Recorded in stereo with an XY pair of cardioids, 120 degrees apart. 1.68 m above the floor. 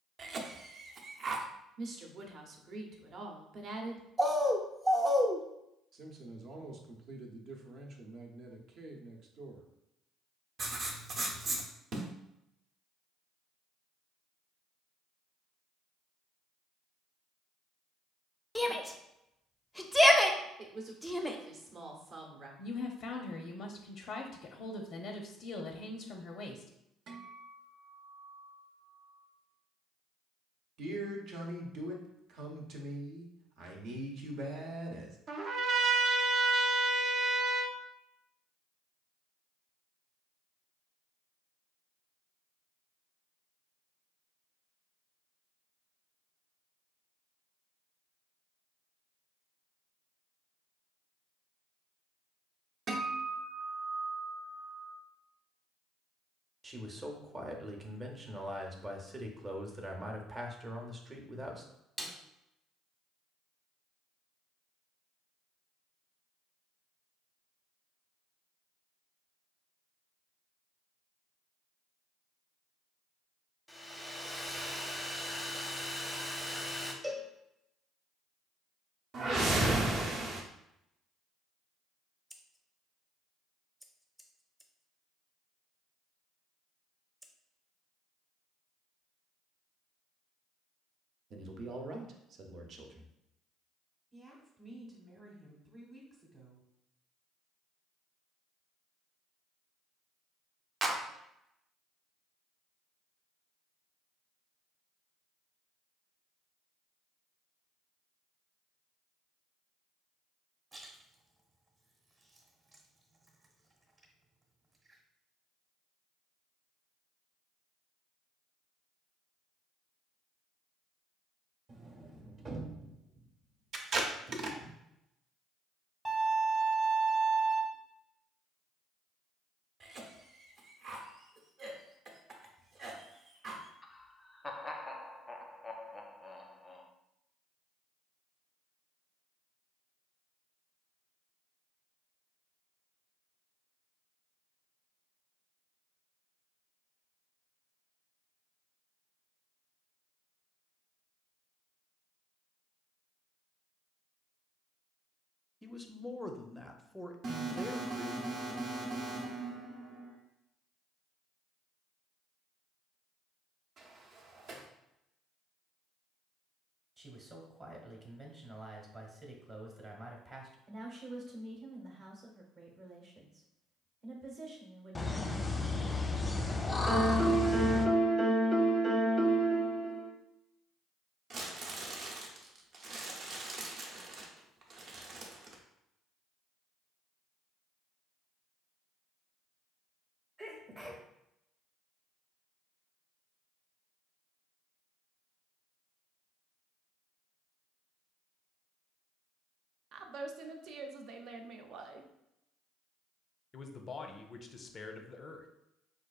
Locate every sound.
0.2 s a cough: 40° right, 0.6 m
1.8 s a woman speaking: 50° right, 0.8 m
4.2 s a bird: 20° right, 0.5 m
5.9 s a man speaking: 55° right, 0.8 m
10.6 s writing: 40° right, 0.8 m
11.9 s a snare drum: 55° right, 0.8 m
18.6 s a shout: straight ahead, 0.5 m
20.6 s a woman speaking: 45° right, 0.9 m
22.6 s a woman speaking: 55° left, 0.5 m
27.1 s a guitar: 70° right, 0.7 m
30.8 s a man speaking: 70° right, 0.8 m
35.3 s a trumpet: 45° right, 0.6 m
52.9 s a guitar: 45° right, 0.8 m
56.6 s a man speaking: 20° right, 0.7 m
62.0 s a snare drum: 10° right, 0.8 m
73.7 s a hair dryer: 5° left, 0.7 m
77.0 s a cowbell: 15° right, 0.8 m
79.1 s a whoosh: 50° right, 0.8 m
82.3 s scissors: straight ahead, 0.6 m
91.3 s a man speaking: 50° right, 0.6 m
94.1 s a woman speaking: 20° right, 1.0 m
100.8 s a clap: 35° right, 0.6 m
110.7 s a splash: 30° right, 1.0 m
121.7 s a sliding door: 40° right, 0.9 m
123.7 s tape being pulled: 55° right, 0.7 m
126.0 s a violin: 30° right, 1.0 m
129.8 s a cough: 45° right, 1.0 m
133.8 s laughter: 15° left, 0.5 m
155.6 s a man speaking: 10° left, 0.5 m
157.2 s an alarm: 55° right, 1.0 m
163.8 s a sliding door: 55° right, 0.8 m
167.0 s a man speaking: 25° right, 1.0 m
170.7 s a woman speaking: 40° right, 1.0 m
174.9 s laughter: 20° left, 0.6 m
176.9 s a piano: 5° left, 0.7 m
181.3 s crumpling: 50° right, 0.9 m
190.4 s a sneeze: 15° right, 0.7 m
199.9 s a woman speaking: 65° right, 0.6 m
203.5 s a man speaking: 35° left, 0.6 m